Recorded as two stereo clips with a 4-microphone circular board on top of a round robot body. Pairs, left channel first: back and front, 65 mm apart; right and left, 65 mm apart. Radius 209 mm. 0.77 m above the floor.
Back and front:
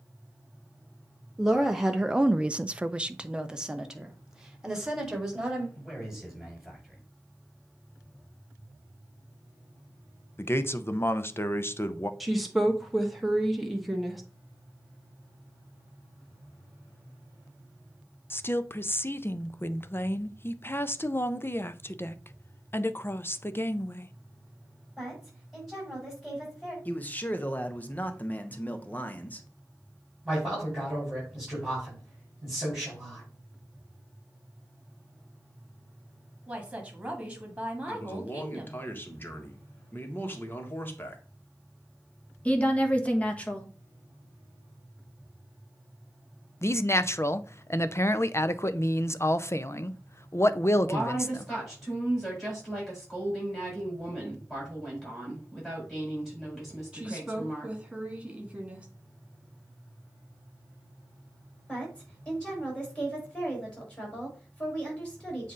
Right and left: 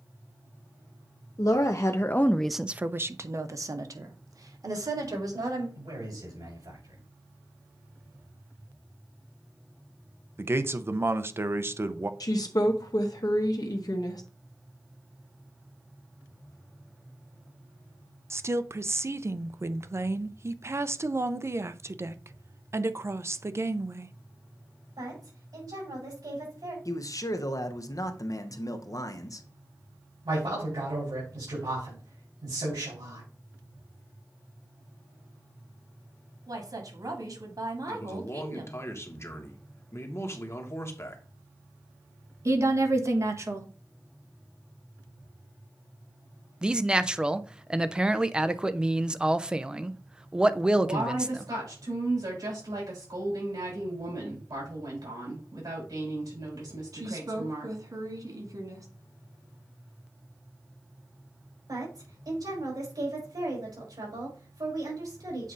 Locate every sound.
1.4 s a woman speaking: 85° right, 1.0 m; by 5.7 s 80° left, 2.5 m
5.8 s a man speaking: 90° left, 5.5 m
10.4 s a man speaking: 135° left, 0.8 m
12.2 s a woman speaking: 90° right, 1.0 m
18.3 s a woman speaking: 130° left, 0.6 m
25.0 s a woman speaking: 95° left, 4.5 m
26.9 s a man speaking: 115° right, 1.0 m
30.2 s a man speaking: 90° left, 3.5 m
36.5 s a woman speaking: 75° left, 2.0 m
37.9 s a man speaking: 125° right, 1.6 m
42.5 s a woman speaking: 115° left, 1.5 m
46.6 s a man speaking: 160° left, 0.7 m
50.8 s a woman speaking: 95° left, 4.5 m
56.9 s a woman speaking: 75° left, 2.5 m
61.7 s a woman speaking: 105° left, 5 m